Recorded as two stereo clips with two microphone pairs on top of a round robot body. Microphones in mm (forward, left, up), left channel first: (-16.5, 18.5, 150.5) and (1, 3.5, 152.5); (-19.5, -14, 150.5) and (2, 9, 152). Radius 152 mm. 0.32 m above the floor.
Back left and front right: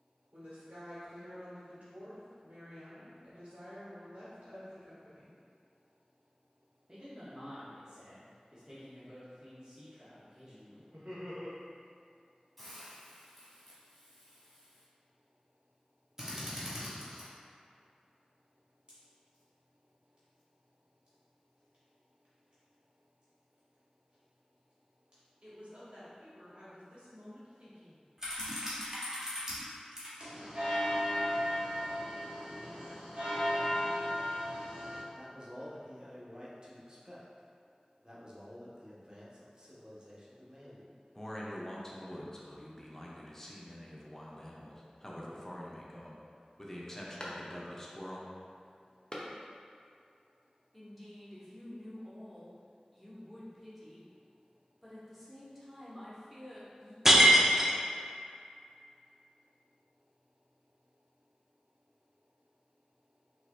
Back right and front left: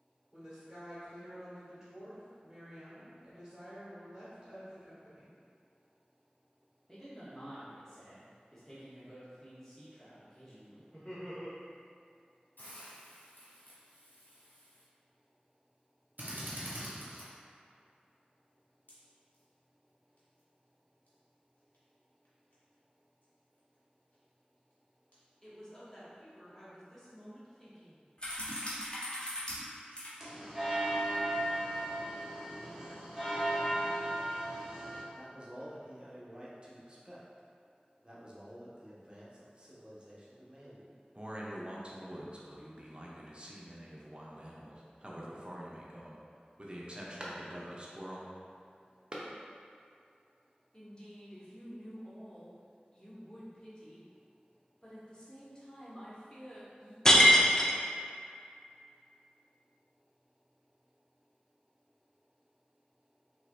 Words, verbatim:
When the sky cleared over the dwarf, Marianne and Desire were left of the company. They did not mind, they said, his taking a good clean sea trout occasionally. It was of that paper I was this moment thinking. That was all that he had a right to expect. That was all that the advance of civilization demanded. More in your wanton woods will you be likely to see many of the wild animals, however far you may go, with the exception of the Douglas squirrel. Indeed, if you knew all, you would pity. But at the same time, I fear...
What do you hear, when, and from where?
0.3 s a woman speaking: 30° right, 1.5 m
6.9 s a man speaking: 75° right, 1.4 m
10.9 s laughter: 80° right, 1.7 m
12.6 s a hiss: 140° right, 1.3 m
16.2 s a drill: 30° left, 1.2 m
18.9 s a pop: 95° right, 1.6 m
25.4 s a woman speaking: 65° right, 1.9 m
28.2 s typing on a keyboard: 105° right, 1.6 m
30.2 s a bell: 25° right, 1.5 m
35.1 s a man speaking: straight ahead, 1.2 m
41.1 s a man speaking: 85° left, 0.9 m
47.2 s a clap: 100° left, 1.0 m
50.7 s a woman speaking: 140° right, 1.5 m
57.0 s breaking glass: 115° right, 0.6 m